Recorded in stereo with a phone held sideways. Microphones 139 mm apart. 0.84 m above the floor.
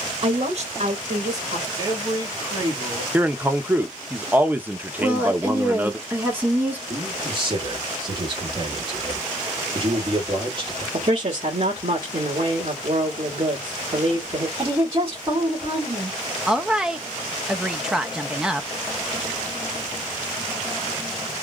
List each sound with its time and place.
0.2 s a woman speaking: 45° right (ahead or behind), 1.0 m; by 1.7 s 65° right (ahead or behind), 1.5 m
1.8 s a man speaking: 25° right (ahead or behind), 1.9 m
3.1 s a man speaking: 10° right (ahead or behind), 0.6 m
5.0 s a woman speaking: 15° right (ahead or behind), 1.6 m
6.9 s a man speaking: 35° right (ahead or behind), 2 m
10.9 s a man speaking: 55° right (ahead or behind), 1.9 m
14.6 s a woman speaking: 35° right (ahead or behind), 2.5 m
16.5 s a woman speaking: 5° right (ahead or behind), 0.5 m